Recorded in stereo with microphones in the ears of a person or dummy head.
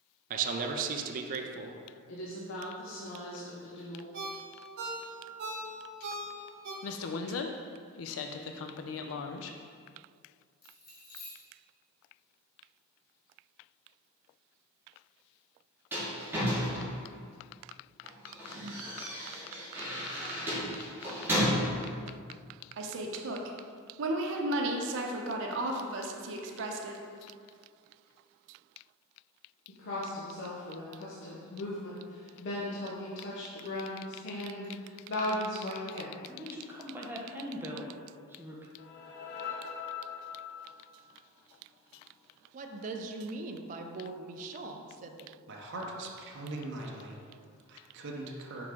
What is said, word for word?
I shall never cease to be grateful. It is about the size of the door. Mister Windsor, he said to the company at large. I say, Took, when we had money, Cypher got it off of us as he expressed it. He crossed himself with an accustomed movement, bent till he touched the ground with his hand, bowed his white head. Where did you come by that handbill? She repeated. What does you mean by beau méchant? Said the... My heart was pounding mightily. I couldn't curb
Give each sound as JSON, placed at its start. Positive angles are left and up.
{"t": 0.3, "sound": "a man speaking", "side_deg": -45, "distance_m": 0.6}
{"t": 2.1, "sound": "a woman speaking", "side_deg": 65, "distance_m": 1.0}
{"t": 4.1, "sound": "a ringtone", "side_deg": -50, "distance_m": 1.3}
{"t": 6.8, "sound": "a woman speaking", "side_deg": 75, "distance_m": 0.6}
{"t": 10.6, "sound": "keys jangling", "side_deg": 55, "distance_m": 1.8}
{"t": 15.9, "sound": "a rattle", "side_deg": -10, "distance_m": 2.0}
{"t": 22.8, "sound": "a woman speaking", "side_deg": -70, "distance_m": 0.9}
{"t": 29.7, "sound": "a woman speaking", "side_deg": 70, "distance_m": 1.1}
{"t": 36.3, "sound": "a woman speaking", "side_deg": -10, "distance_m": 0.9}
{"t": 38.8, "sound": "a whoosh", "side_deg": 55, "distance_m": 1.3}
{"t": 42.5, "sound": "a woman speaking", "side_deg": -40, "distance_m": 0.6}
{"t": 45.5, "sound": "a man speaking", "side_deg": -60, "distance_m": 0.9}